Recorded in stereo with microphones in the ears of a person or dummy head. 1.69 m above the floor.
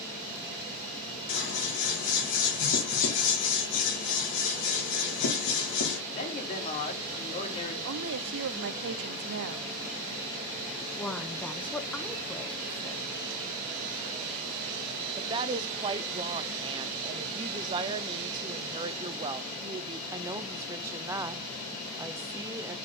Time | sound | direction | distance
1.3 | scissors | 60° left (ahead or behind) | 1.9 m
6.1 | a man speaking | 35° left (ahead or behind) | 3 m
7.8 | a woman speaking | 65° right (ahead or behind) | 0.7 m
11.0 | a woman speaking | 5° left (ahead or behind) | 0.8 m
15.2 | a woman speaking | 25° right (ahead or behind) | 0.5 m
20.1 | a woman speaking | 15° right (ahead or behind) | 0.6 m